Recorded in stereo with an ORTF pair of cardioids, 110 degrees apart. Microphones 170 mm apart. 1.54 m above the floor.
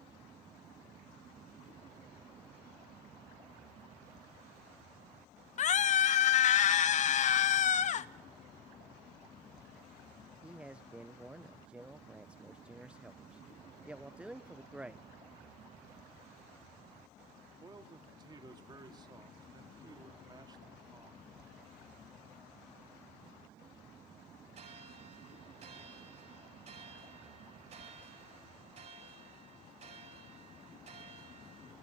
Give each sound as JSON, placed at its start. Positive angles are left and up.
{"t": 5.6, "sound": "a scream", "azimuth_deg": 45, "distance_m": 0.9}
{"t": 10.4, "sound": "a man speaking", "azimuth_deg": -5, "distance_m": 1.1}
{"t": 17.6, "sound": "a man speaking", "azimuth_deg": -25, "distance_m": 2.5}
{"t": 24.5, "sound": "a bell", "azimuth_deg": -45, "distance_m": 3.5}